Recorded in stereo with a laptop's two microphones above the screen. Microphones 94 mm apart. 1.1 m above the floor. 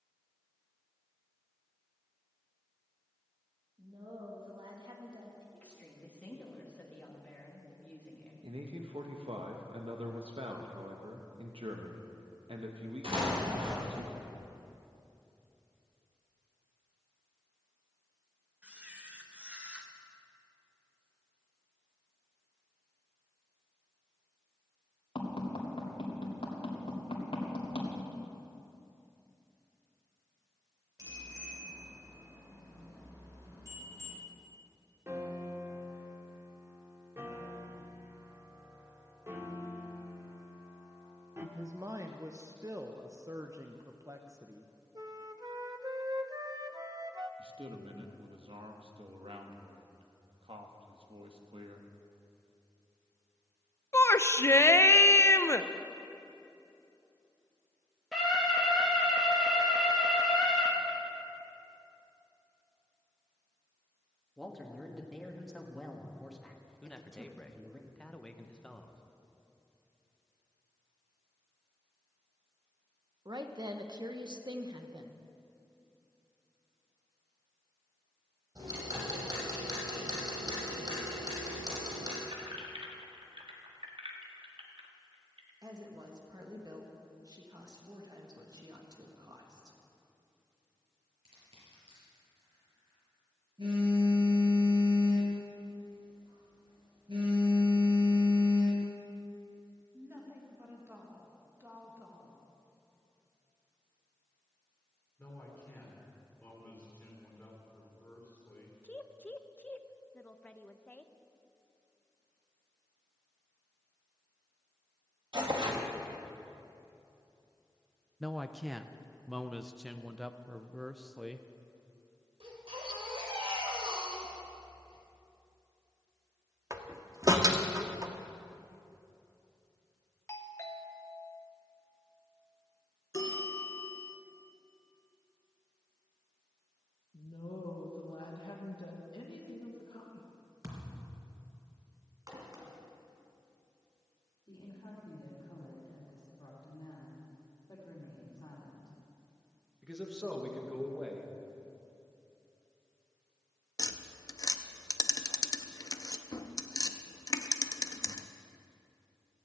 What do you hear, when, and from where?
3.8 s a woman speaking: 60° right (ahead or behind), 1.7 m
5.5 s a woman speaking: 15° left (ahead or behind), 1.6 m
8.4 s a man speaking: 80° right, 0.9 m
13.0 s an explosion: 85° right, 3.5 m
18.6 s a camera shutter: 15° right (ahead or behind), 1.3 m
25.1 s tapping: 75° left (ahead or behind), 2.5 m
31.0 s a bicycle bell: 35° right (ahead or behind), 3.5 m
35.1 s a piano: 30° right (ahead or behind), 1.1 m
41.6 s a woman speaking: 35° right (ahead or behind), 0.7 m
45.0 s a flute: 40° right (ahead or behind), 0.6 m
47.4 s a man speaking: 75° right (ahead or behind), 1.5 m
53.9 s a shout: 30° left (ahead or behind), 0.7 m
58.1 s a scream: 5° right (ahead or behind), 1.3 m
64.4 s a man speaking: centre (ahead or behind), 1.6 m
66.8 s a man speaking: 10° left (ahead or behind), 1.1 m
73.2 s a woman speaking: 50° right (ahead or behind), 1.0 m
78.5 s ticking: 45° right (ahead or behind), 6 m
82.2 s keys jangling: 65° right (ahead or behind), 1.6 m
85.6 s a woman speaking: 45° right (ahead or behind), 1.6 m
91.2 s crushing: 75° right (ahead or behind), 5.5 m
93.6 s a phone buzzing: 65° right (ahead or behind), 5.5 m
99.9 s a woman speaking: 25° right (ahead or behind), 1.5 m
105.2 s a man speaking: 15° left (ahead or behind), 3 m
108.8 s a woman speaking: 15° left (ahead or behind), 0.9 m
115.3 s tearing paper: 55° right (ahead or behind), 1.5 m
118.2 s a man speaking: 5° right (ahead or behind), 0.5 m
122.4 s a baby crying: 75° right (ahead or behind), 2.5 m
126.7 s a door slam: 35° right (ahead or behind), 1.1 m
130.3 s a doorbell: 30° left (ahead or behind), 0.9 m
133.1 s a bell: 35° left (ahead or behind), 2 m
137.1 s a woman speaking: 60° left (ahead or behind), 1.4 m
140.6 s a thud: 35° right (ahead or behind), 3 m
142.3 s a crack: 40° right (ahead or behind), 2.5 m
144.5 s a woman speaking: 45° left (ahead or behind), 2.5 m
149.8 s a man speaking: 10° right (ahead or behind), 1.3 m
153.8 s tapping: 40° left (ahead or behind), 0.6 m